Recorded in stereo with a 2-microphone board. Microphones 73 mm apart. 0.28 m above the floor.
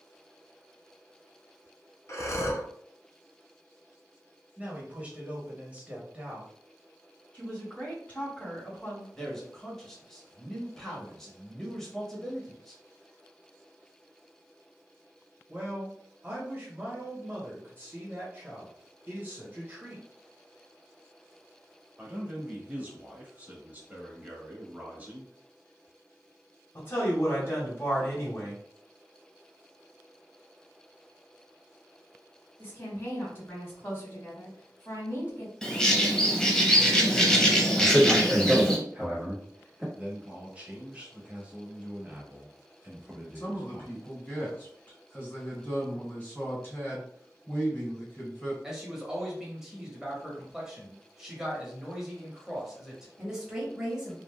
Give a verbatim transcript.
Now he pushed it open and stepped out. He was a great talker upon... There is a consciousness of new powers and new responsibilities. Well, I wish my old mother could see that child. It is such a treat. I don't envy his wife, said Miss Berengaria, rising. I'll tell you what I've done to Bart anyway. This campaign ought to bring us closer together, for I mean to get... Should not bring both, however. Then Paul changed the castle into an apple and put it in. Some of the people gasped, as they had done when they saw Tad waving the confetti. As she was always being teased about her complexion, she got as noisy and cross as it... And the straight rays of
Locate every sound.
2.1 s breathing: 45° left (ahead or behind), 0.7 m
4.6 s a man speaking: 20° right (ahead or behind), 0.9 m
7.3 s a woman speaking: 20° left (ahead or behind), 1.5 m
9.2 s a man speaking: 5° left (ahead or behind), 0.9 m
15.5 s a man speaking: 25° right (ahead or behind), 1.2 m
22.0 s a man speaking: 25° right (ahead or behind), 1.1 m
26.8 s a man speaking: 30° left (ahead or behind), 1.0 m
32.6 s a woman speaking: 30° left (ahead or behind), 1.9 m
35.6 s a bird: 10° left (ahead or behind), 0.6 m
37.8 s a man speaking: 10° right (ahead or behind), 1.3 m
39.9 s a man speaking: 20° right (ahead or behind), 0.9 m
43.4 s a man speaking: 30° left (ahead or behind), 1.9 m
48.6 s a man speaking: 10° right (ahead or behind), 0.9 m
53.2 s a woman speaking: 10° right (ahead or behind), 1.0 m